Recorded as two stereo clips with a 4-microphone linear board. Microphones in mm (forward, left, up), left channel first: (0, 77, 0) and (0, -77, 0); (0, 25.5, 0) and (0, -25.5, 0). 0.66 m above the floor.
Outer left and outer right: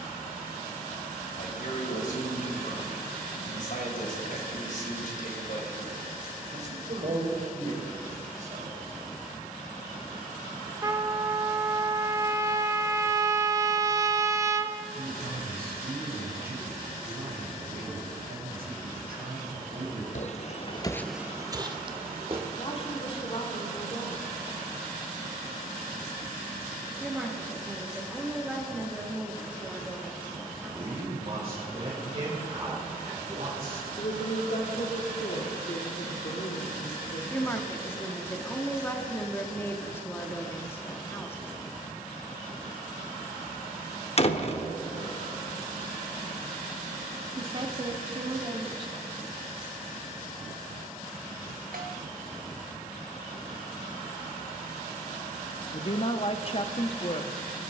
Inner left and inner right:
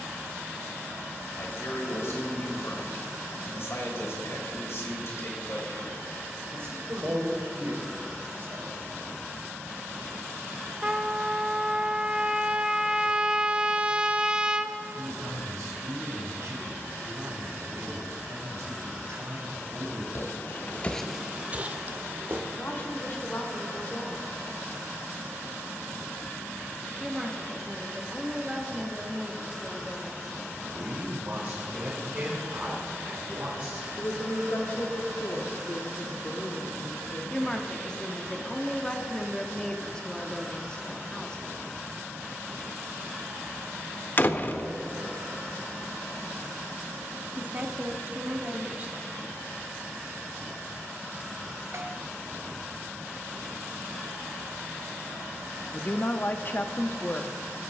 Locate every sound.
1.4 s a man speaking: 60° left (ahead or behind), 3.5 m
6.5 s a man speaking: 50° right (ahead or behind), 3 m
10.8 s a trumpet: 20° right (ahead or behind), 1.0 m
14.9 s a man speaking: 75° right (ahead or behind), 3.5 m
20.1 s footsteps: 50° left (ahead or behind), 1.3 m; by 22.4 s 35° right (ahead or behind), 2 m
22.6 s a woman speaking: 40° left (ahead or behind), 1.8 m
27.0 s a woman speaking: 10° right (ahead or behind), 1.4 m
30.7 s a man speaking: 40° right (ahead or behind), 3.5 m
34.0 s a woman speaking: 60° left (ahead or behind), 1.7 m
37.3 s a woman speaking: 15° left (ahead or behind), 1.3 m
44.2 s a door slam: 40° left (ahead or behind), 0.9 m
47.4 s a woman speaking: 35° right (ahead or behind), 1.3 m
51.7 s a snare drum: 70° right (ahead or behind), 1.9 m
55.7 s a woman speaking: 35° left (ahead or behind), 0.7 m